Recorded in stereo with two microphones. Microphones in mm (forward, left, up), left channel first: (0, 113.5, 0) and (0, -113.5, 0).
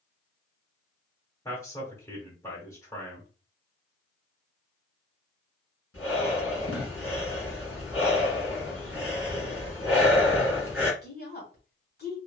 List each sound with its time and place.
1.4 s a man speaking: 10° left (ahead or behind), 1.6 m
5.9 s breathing: 75° left (ahead or behind), 2.0 m
11.0 s a woman speaking: 45° left (ahead or behind), 2.5 m